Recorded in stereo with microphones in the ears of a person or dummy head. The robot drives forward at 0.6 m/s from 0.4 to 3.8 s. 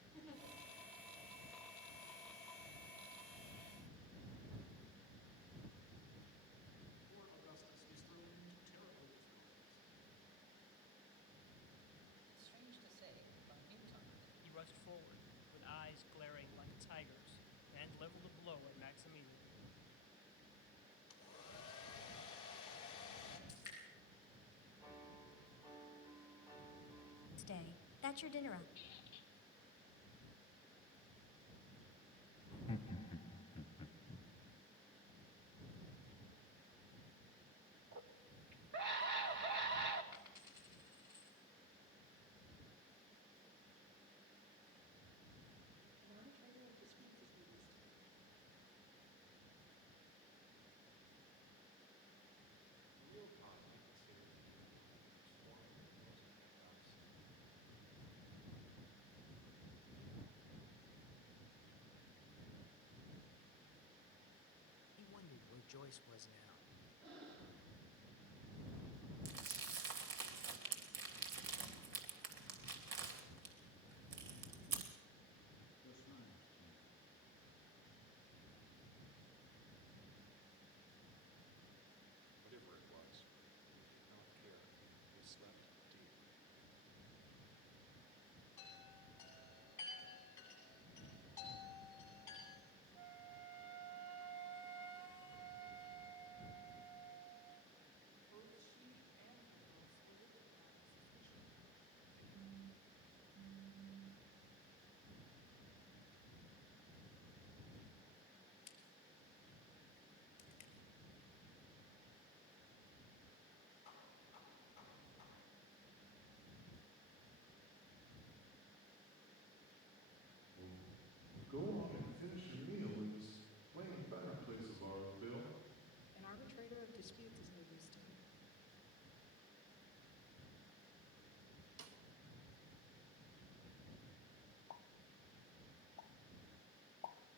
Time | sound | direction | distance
0.1 | a giggle | 5° left (ahead or behind) | 5 m
7.1 | a man speaking | 45° left (ahead or behind) | 4.5 m
12.3 | a man speaking | 55° right (ahead or behind) | 4 m
14.4 | a man speaking | 65° left (ahead or behind) | 0.7 m
21.1 | a hair dryer | 30° left (ahead or behind) | 3 m
23.5 | dripping | 15° right (ahead or behind) | 8 m
24.8 | a piano | 15° right (ahead or behind) | 1.3 m
27.4 | a woman speaking | 65° left (ahead or behind) | 1.1 m
28.8 | a squeak | 15° left (ahead or behind) | 0.9 m
32.5 | laughter | 25° left (ahead or behind) | 0.7 m
37.9 | a scream | 60° right (ahead or behind) | 2.5 m
40.1 | a dropped coin | 15° right (ahead or behind) | 2.5 m
46.0 | a woman speaking | 45° right (ahead or behind) | 4.5 m
53.0 | a man speaking | 55° right (ahead or behind) | 5 m
65.0 | a man speaking | 80° left | 0.6 m
67.0 | breathing | 90° right | 4 m
69.2 | crumpling | 65° right (ahead or behind) | 3 m
75.8 | a man speaking | 55° left (ahead or behind) | 3.5 m
82.4 | a man speaking | 70° right (ahead or behind) | 2 m
88.6 | a chime | 20° left (ahead or behind) | 8.5 m
93.0 | a flute | 15° right (ahead or behind) | 0.8 m
98.3 | a woman speaking | 75° right (ahead or behind) | 5 m
102.3 | a phone buzzing | 45° right (ahead or behind) | 0.6 m
108.7 | a crack | 35° left (ahead or behind) | 3.5 m
113.8 | hammering | 35° left (ahead or behind) | 9.5 m
120.5 | a man speaking | 50° right (ahead or behind) | 5 m
126.2 | a woman speaking | 30° left (ahead or behind) | 2 m
131.8 | a snare drum | 90° right | 1.8 m
134.7 | a pop | 55° left (ahead or behind) | 0.5 m